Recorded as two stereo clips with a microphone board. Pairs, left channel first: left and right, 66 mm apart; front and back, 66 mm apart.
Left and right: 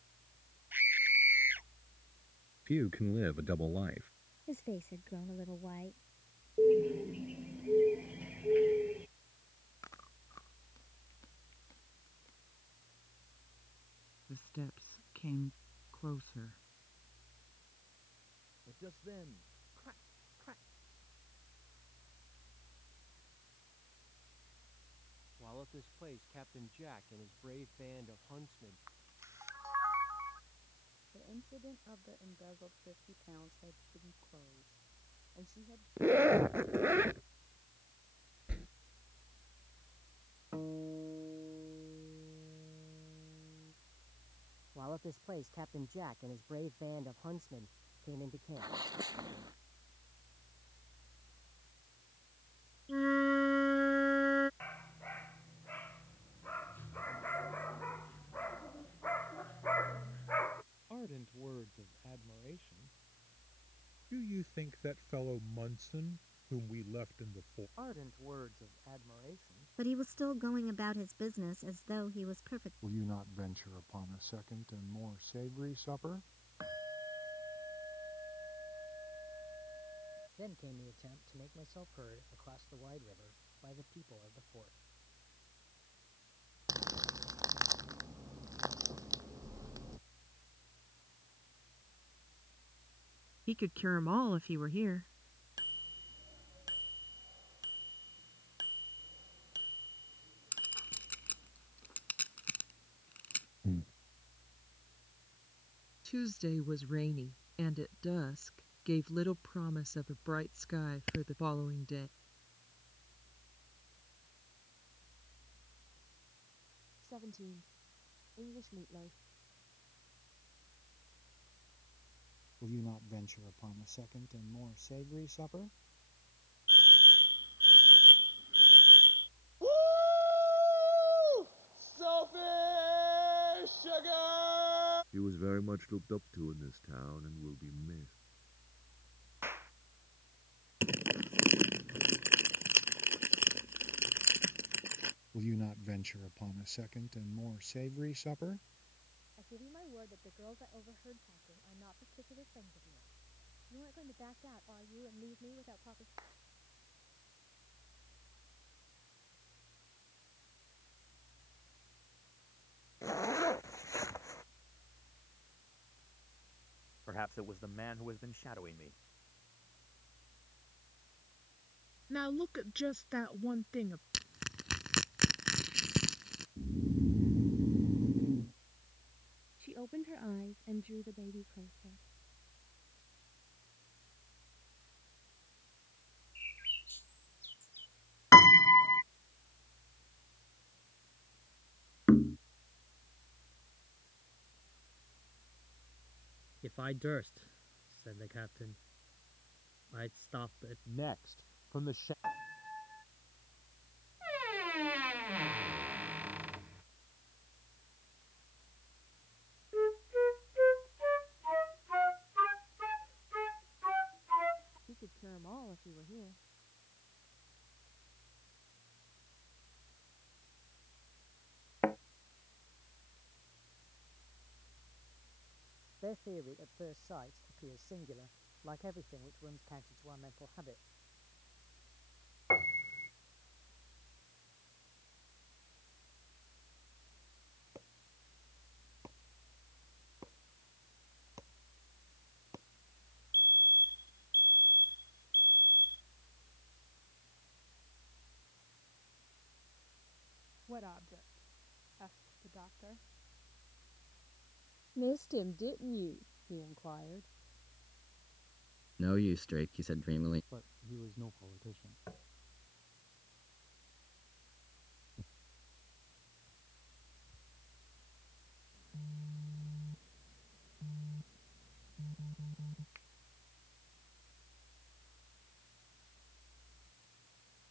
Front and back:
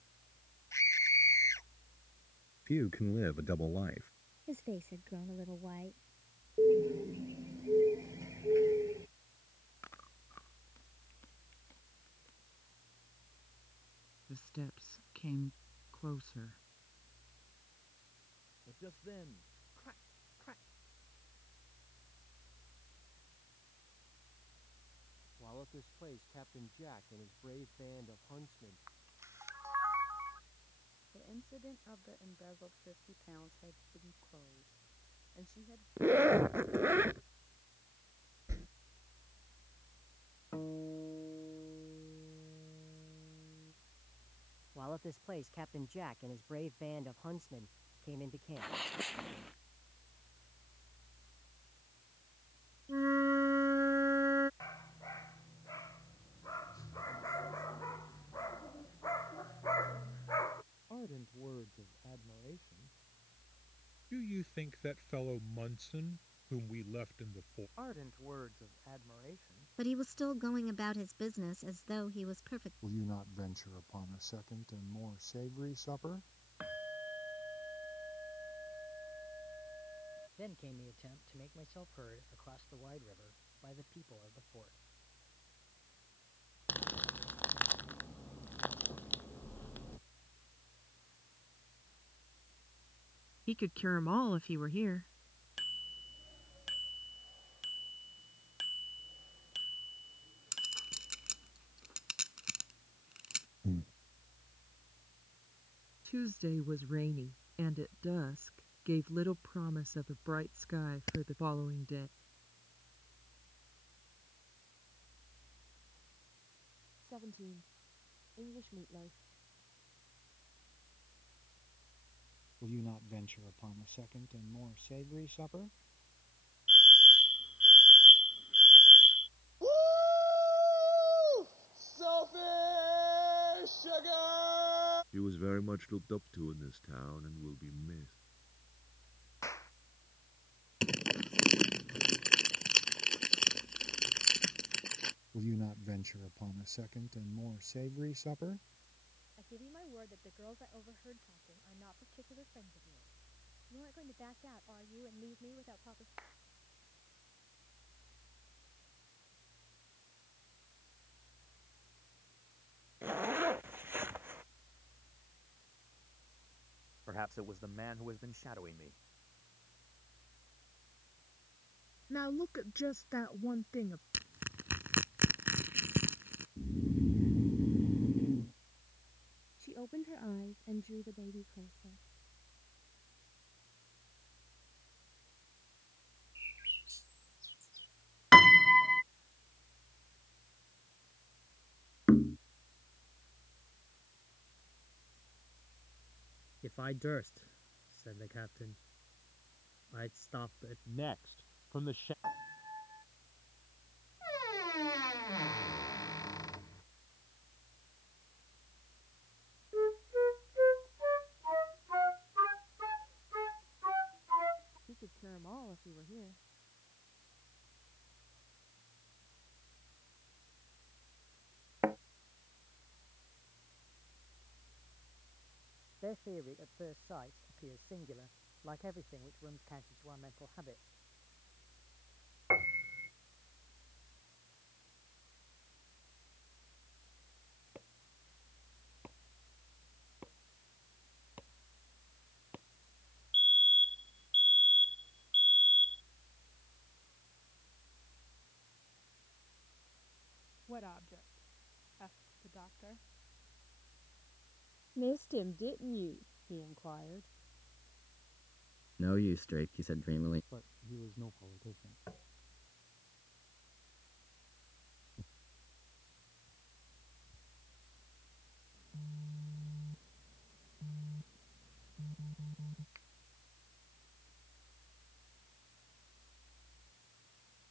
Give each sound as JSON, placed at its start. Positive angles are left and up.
{"t": 0.7, "sound": "a scream", "azimuth_deg": -35}
{"t": 2.7, "sound": "a man speaking", "azimuth_deg": -35}
{"t": 4.5, "sound": "a woman speaking", "azimuth_deg": 135}
{"t": 6.6, "sound": "a bird", "azimuth_deg": -155}
{"t": 9.8, "sound": "chewing", "azimuth_deg": 50}
{"t": 14.3, "sound": "a woman speaking", "azimuth_deg": 60}
{"t": 18.7, "sound": "a man speaking", "azimuth_deg": -55}
{"t": 25.4, "sound": "a man speaking", "azimuth_deg": -10}
{"t": 28.9, "sound": "a camera shutter", "azimuth_deg": -135}
{"t": 31.1, "sound": "a woman speaking", "azimuth_deg": -80}
{"t": 36.0, "sound": "a zipper", "azimuth_deg": -135}
{"t": 38.5, "sound": "a whoosh", "azimuth_deg": -160}
{"t": 40.5, "sound": "a guitar", "azimuth_deg": -45}
{"t": 44.8, "sound": "a man speaking", "azimuth_deg": -95}
{"t": 48.6, "sound": "a sneeze", "azimuth_deg": -90}
{"t": 52.9, "sound": "a flute", "azimuth_deg": -175}
{"t": 54.6, "sound": "a dog barking", "azimuth_deg": 30}
{"t": 60.9, "sound": "a man speaking", "azimuth_deg": 0}
{"t": 64.1, "sound": "a man speaking", "azimuth_deg": -90}
{"t": 67.8, "sound": "a man speaking", "azimuth_deg": -105}
{"t": 69.8, "sound": "a woman speaking", "azimuth_deg": -90}
{"t": 72.8, "sound": "a man speaking", "azimuth_deg": -30}
{"t": 76.6, "sound": "a bell", "azimuth_deg": -115}
{"t": 80.4, "sound": "a man speaking", "azimuth_deg": -70}
{"t": 86.7, "sound": "crumpling", "azimuth_deg": -60}
{"t": 93.5, "sound": "a woman speaking", "azimuth_deg": -55}
{"t": 95.6, "sound": "a bicycle bell", "azimuth_deg": -90}
{"t": 100.5, "sound": "a clink", "azimuth_deg": 115}
{"t": 103.6, "sound": "breathing", "azimuth_deg": -155}
{"t": 106.0, "sound": "a woman speaking", "azimuth_deg": 170}
{"t": 111.1, "sound": "snoring", "azimuth_deg": 20}
{"t": 117.0, "sound": "a woman speaking", "azimuth_deg": -120}
{"t": 122.6, "sound": "a man speaking", "azimuth_deg": 65}
{"t": 126.7, "sound": "a fire alarm", "azimuth_deg": -110}
{"t": 129.6, "sound": "a shout", "azimuth_deg": -140}
{"t": 135.1, "sound": "a man speaking", "azimuth_deg": -80}
{"t": 139.4, "sound": "a clap", "azimuth_deg": -40}
{"t": 140.8, "sound": "crushing", "azimuth_deg": -75}
{"t": 145.3, "sound": "a man speaking", "azimuth_deg": 180}
{"t": 149.4, "sound": "a woman speaking", "azimuth_deg": -115}
{"t": 156.2, "sound": "a clap", "azimuth_deg": -105}
{"t": 163.0, "sound": "a zipper", "azimuth_deg": 125}
{"t": 167.1, "sound": "a man speaking", "azimuth_deg": 140}
{"t": 172.1, "sound": "a woman speaking", "azimuth_deg": -10}
{"t": 174.1, "sound": "crushing", "azimuth_deg": -170}
{"t": 176.6, "sound": "snoring", "azimuth_deg": -65}
{"t": 179.6, "sound": "a woman speaking", "azimuth_deg": -30}
{"t": 186.3, "sound": "a bird", "azimuth_deg": 145}
{"t": 188.3, "sound": "a piano", "azimuth_deg": 90}
{"t": 192.1, "sound": "knocking", "azimuth_deg": 40}
{"t": 196.6, "sound": "a man speaking", "azimuth_deg": -35}
{"t": 200.9, "sound": "a man speaking", "azimuth_deg": 55}
{"t": 202.2, "sound": "a piano", "azimuth_deg": -175}
{"t": 204.2, "sound": "a squeak", "azimuth_deg": -25}
{"t": 209.7, "sound": "a flute", "azimuth_deg": -155}
{"t": 214.9, "sound": "a woman speaking", "azimuth_deg": 60}
{"t": 221.8, "sound": "a thud", "azimuth_deg": 140}
{"t": 226.0, "sound": "a man speaking", "azimuth_deg": -120}
{"t": 232.5, "sound": "a piano", "azimuth_deg": 130}
{"t": 237.8, "sound": "chopping", "azimuth_deg": -115}
{"t": 243.3, "sound": "a fire alarm", "azimuth_deg": -75}
{"t": 250.7, "sound": "a woman speaking", "azimuth_deg": -55}
{"t": 255.0, "sound": "a woman speaking", "azimuth_deg": 50}
{"t": 259.0, "sound": "a man speaking", "azimuth_deg": 5}
{"t": 260.5, "sound": "a man speaking", "azimuth_deg": -20}
{"t": 262.1, "sound": "tapping", "azimuth_deg": 45}
{"t": 265.2, "sound": "tearing paper", "azimuth_deg": -15}
{"t": 268.7, "sound": "a phone buzzing", "azimuth_deg": -135}
{"t": 272.9, "sound": "a finger snap", "azimuth_deg": -140}